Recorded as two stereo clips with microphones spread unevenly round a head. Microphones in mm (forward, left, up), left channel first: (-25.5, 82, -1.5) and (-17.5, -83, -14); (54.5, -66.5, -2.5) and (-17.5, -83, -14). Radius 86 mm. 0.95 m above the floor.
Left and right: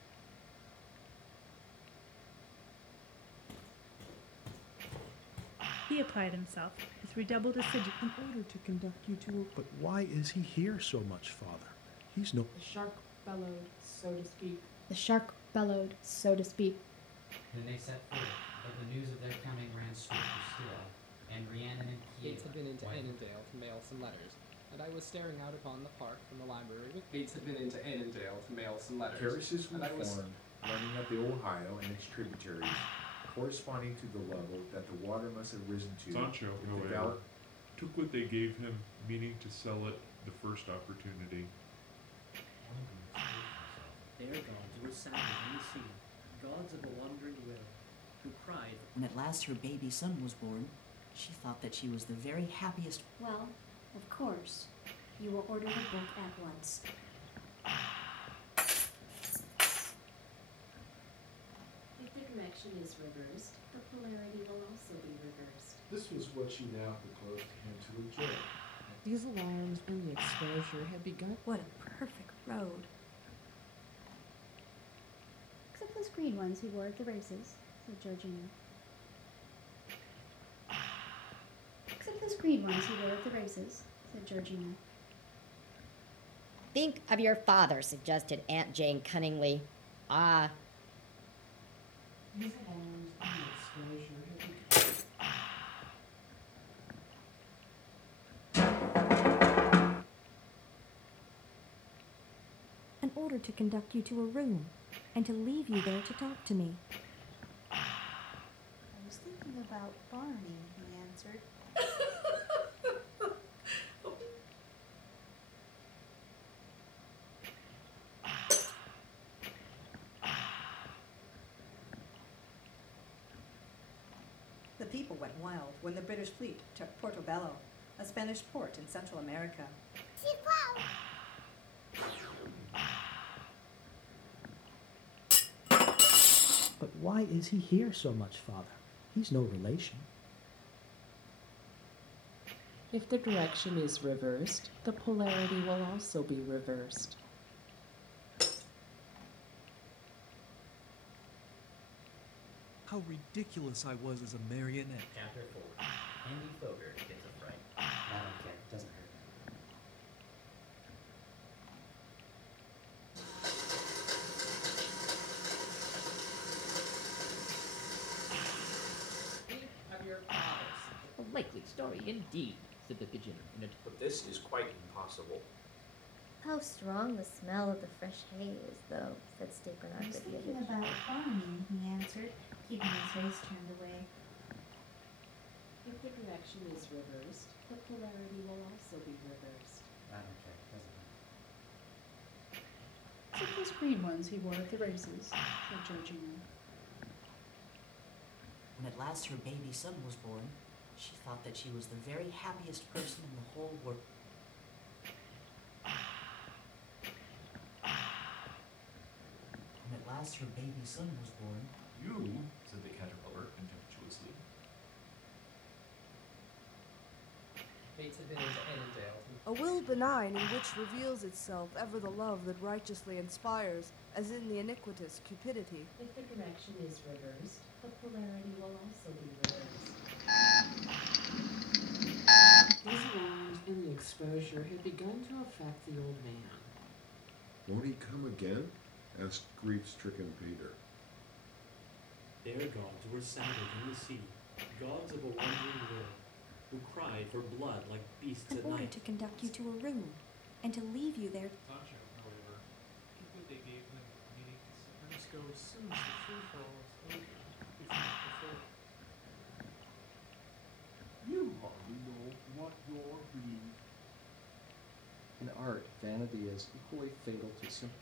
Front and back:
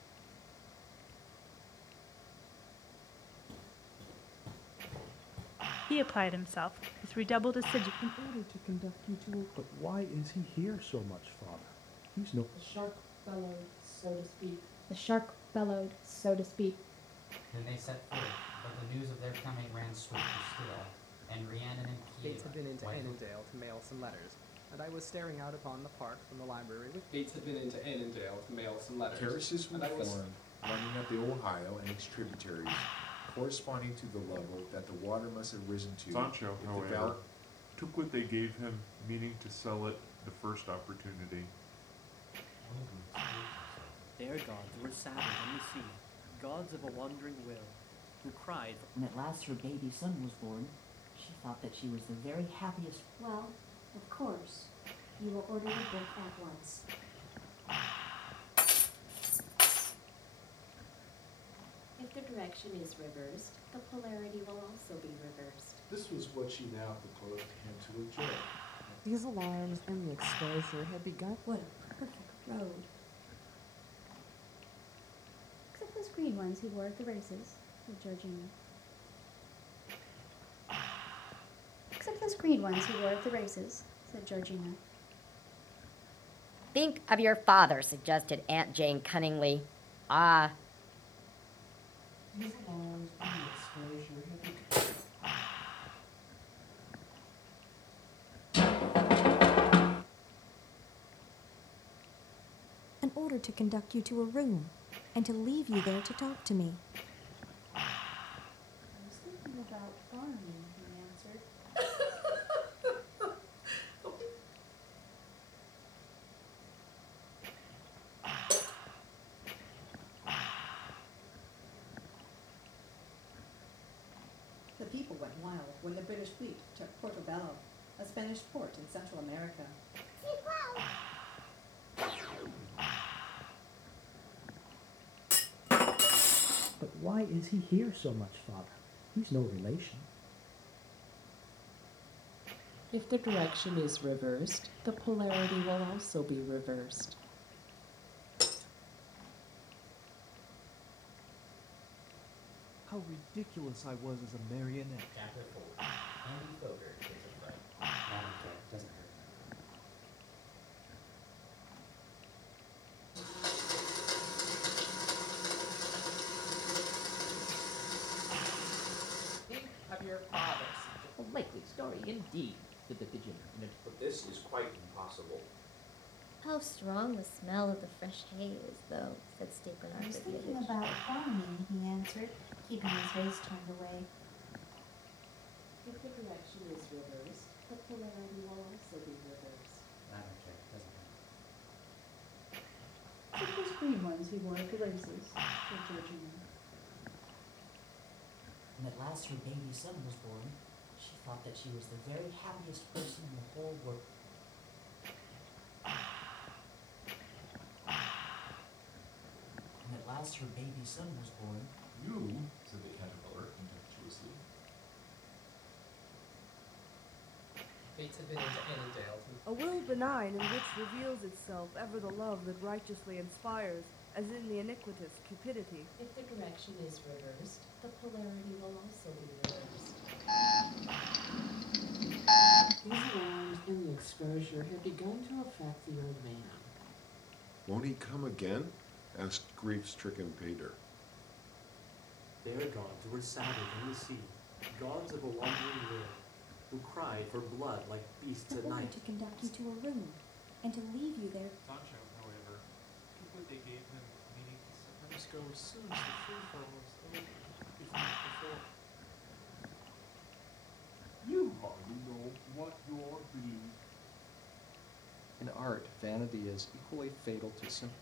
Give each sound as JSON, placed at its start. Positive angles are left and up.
{"t": 3.5, "sound": "footsteps", "azimuth_deg": 170, "distance_m": 4.5}
{"t": 5.9, "sound": "a woman speaking", "azimuth_deg": -70, "distance_m": 0.6}
{"t": 8.0, "sound": "a woman speaking", "azimuth_deg": 55, "distance_m": 0.6}
{"t": 9.6, "sound": "a man speaking", "azimuth_deg": 85, "distance_m": 0.6}
{"t": 12.5, "sound": "a woman speaking", "azimuth_deg": -170, "distance_m": 3.0}
{"t": 14.9, "sound": "a woman speaking", "azimuth_deg": 110, "distance_m": 0.6}
{"t": 17.5, "sound": "a man speaking", "azimuth_deg": -30, "distance_m": 5.5}
{"t": 22.2, "sound": "a man speaking", "azimuth_deg": -135, "distance_m": 0.7}
{"t": 27.1, "sound": "a man speaking", "azimuth_deg": 5, "distance_m": 6.5}
{"t": 29.1, "sound": "a man speaking", "azimuth_deg": -10, "distance_m": 2.0}
{"t": 36.1, "sound": "a man speaking", "azimuth_deg": -125, "distance_m": 1.6}
{"t": 42.6, "sound": "a man speaking", "azimuth_deg": -10, "distance_m": 6.5}
{"t": 44.2, "sound": "a man speaking", "azimuth_deg": -55, "distance_m": 1.4}
{"t": 49.0, "sound": "a man speaking", "azimuth_deg": 120, "distance_m": 1.5}
{"t": 53.2, "sound": "a woman speaking", "azimuth_deg": 145, "distance_m": 2.5}
{"t": 58.6, "sound": "keys jangling", "azimuth_deg": 0, "distance_m": 0.6}
{"t": 62.0, "sound": "a woman speaking", "azimuth_deg": -60, "distance_m": 3.0}
{"t": 65.9, "sound": "a man speaking", "azimuth_deg": -20, "distance_m": 6.5}
{"t": 69.0, "sound": "a woman speaking", "azimuth_deg": -120, "distance_m": 0.8}
{"t": 71.5, "sound": "a woman speaking", "azimuth_deg": 175, "distance_m": 1.3}
{"t": 75.7, "sound": "a woman speaking", "azimuth_deg": 30, "distance_m": 0.8}
{"t": 82.0, "sound": "a woman speaking", "azimuth_deg": -40, "distance_m": 1.7}
{"t": 86.8, "sound": "a woman speaking", "azimuth_deg": -115, "distance_m": 0.5}
{"t": 92.3, "sound": "a woman speaking", "azimuth_deg": -25, "distance_m": 7.0}
{"t": 94.7, "sound": "a gunshot", "azimuth_deg": 140, "distance_m": 1.4}
{"t": 98.5, "sound": "knocking", "azimuth_deg": 15, "distance_m": 0.5}
{"t": 103.0, "sound": "a woman speaking", "azimuth_deg": -15, "distance_m": 0.5}
{"t": 108.9, "sound": "a woman speaking", "azimuth_deg": 165, "distance_m": 2.0}
{"t": 111.8, "sound": "a giggle", "azimuth_deg": -150, "distance_m": 3.0}
{"t": 114.2, "sound": "a cowbell", "azimuth_deg": -25, "distance_m": 2.5}
{"t": 118.5, "sound": "breaking glass", "azimuth_deg": -160, "distance_m": 2.5}
{"t": 124.8, "sound": "a woman speaking", "azimuth_deg": 170, "distance_m": 2.0}
{"t": 130.2, "sound": "a child speaking", "azimuth_deg": 95, "distance_m": 1.2}
{"t": 132.0, "sound": "a whoosh", "azimuth_deg": -90, "distance_m": 1.4}
{"t": 135.3, "sound": "a clunk", "azimuth_deg": 65, "distance_m": 0.9}
{"t": 136.8, "sound": "a man speaking", "azimuth_deg": 155, "distance_m": 0.7}
{"t": 142.9, "sound": "a woman speaking", "azimuth_deg": -150, "distance_m": 1.1}
{"t": 148.4, "sound": "breaking glass", "azimuth_deg": 10, "distance_m": 1.8}
{"t": 152.9, "sound": "a man speaking", "azimuth_deg": 105, "distance_m": 0.7}
{"t": 155.1, "sound": "a man speaking", "azimuth_deg": -165, "distance_m": 3.5}
{"t": 158.1, "sound": "a man speaking", "azimuth_deg": -155, "distance_m": 2.5}
{"t": 163.2, "sound": "a blender", "azimuth_deg": -15, "distance_m": 5.5}
{"t": 169.5, "sound": "a woman speaking", "azimuth_deg": -35, "distance_m": 3.5}
{"t": 171.2, "sound": "a man speaking", "azimuth_deg": 50, "distance_m": 0.7}
{"t": 173.8, "sound": "a man speaking", "azimuth_deg": 160, "distance_m": 4.5}
{"t": 176.4, "sound": "a woman speaking", "azimuth_deg": 15, "distance_m": 0.9}
{"t": 179.9, "sound": "a woman speaking", "azimuth_deg": -15, "distance_m": 5.0}
{"t": 185.8, "sound": "a woman speaking", "azimuth_deg": 150, "distance_m": 2.5}
{"t": 190.1, "sound": "a man speaking", "azimuth_deg": 10, "distance_m": 4.5}
{"t": 193.3, "sound": "a woman speaking", "azimuth_deg": 145, "distance_m": 1.9}
{"t": 198.8, "sound": "a man speaking", "azimuth_deg": 180, "distance_m": 3.5}
{"t": 202.9, "sound": "a snare drum", "azimuth_deg": -165, "distance_m": 2.5}
{"t": 209.8, "sound": "a man speaking", "azimuth_deg": 0, "distance_m": 5.0}
{"t": 211.9, "sound": "a man speaking", "azimuth_deg": -165, "distance_m": 5.0}
{"t": 218.0, "sound": "a man speaking", "azimuth_deg": -15, "distance_m": 4.0}
{"t": 219.5, "sound": "a woman speaking", "azimuth_deg": 155, "distance_m": 0.6}
{"t": 226.0, "sound": "a woman speaking", "azimuth_deg": -5, "distance_m": 4.0}
{"t": 229.4, "sound": "an alarm", "azimuth_deg": 55, "distance_m": 0.7}
{"t": 232.8, "sound": "a woman speaking", "azimuth_deg": 30, "distance_m": 2.0}
{"t": 237.7, "sound": "a man speaking", "azimuth_deg": -85, "distance_m": 1.7}
{"t": 242.4, "sound": "a man speaking", "azimuth_deg": -130, "distance_m": 3.0}
{"t": 248.5, "sound": "a woman speaking", "azimuth_deg": -175, "distance_m": 1.6}
{"t": 251.6, "sound": "a man speaking", "azimuth_deg": -30, "distance_m": 5.5}
{"t": 255.0, "sound": "a woman speaking", "azimuth_deg": -10, "distance_m": 3.0}
{"t": 261.2, "sound": "a man speaking", "azimuth_deg": -15, "distance_m": 1.9}
{"t": 265.4, "sound": "a man speaking", "azimuth_deg": -20, "distance_m": 1.5}